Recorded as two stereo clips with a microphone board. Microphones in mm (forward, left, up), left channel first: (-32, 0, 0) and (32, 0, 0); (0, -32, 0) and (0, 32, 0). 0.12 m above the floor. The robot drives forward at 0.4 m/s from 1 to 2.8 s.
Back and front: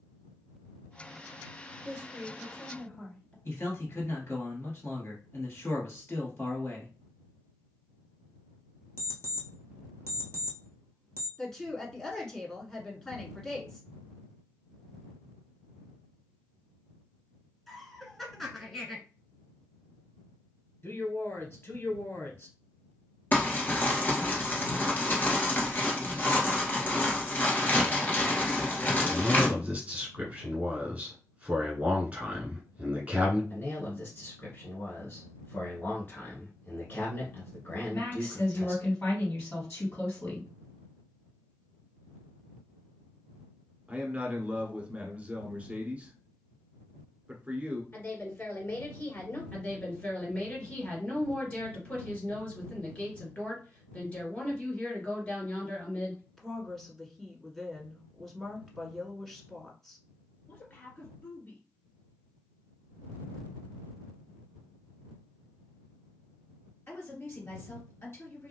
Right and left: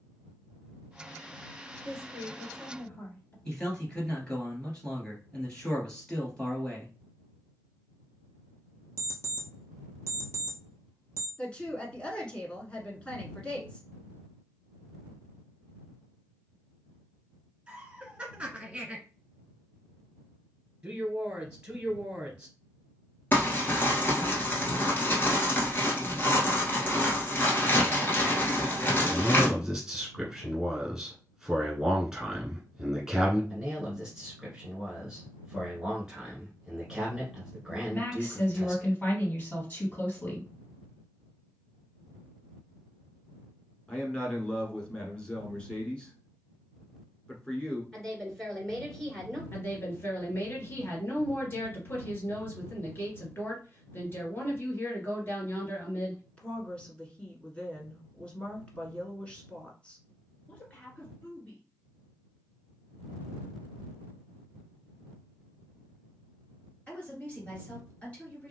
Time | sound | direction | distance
1.9 | a woman speaking | 120° right | 1.9 m
3.5 | a man speaking | 160° right | 2 m
9.0 | an alarm clock | 135° right | 1.1 m
11.4 | a woman speaking | 120° right | 1.1 m
17.7 | laughter | 100° left | 1.5 m
20.8 | a man speaking | 160° left | 1.6 m
23.3 | crumpling | 135° right | 1.2 m
29.1 | a man speaking | 15° left | 1.6 m
33.5 | a man speaking | 165° left | 1.4 m
37.9 | a woman speaking | 145° right | 2.5 m
43.9 | a man speaking | 40° right | 1.1 m
47.9 | a woman speaking | 165° right | 2.0 m
49.5 | a woman speaking | 125° right | 2 m
56.4 | a woman speaking | 110° right | 1.1 m
60.5 | a woman speaking | 145° right | 1.9 m
66.9 | a woman speaking | 150° right | 2.5 m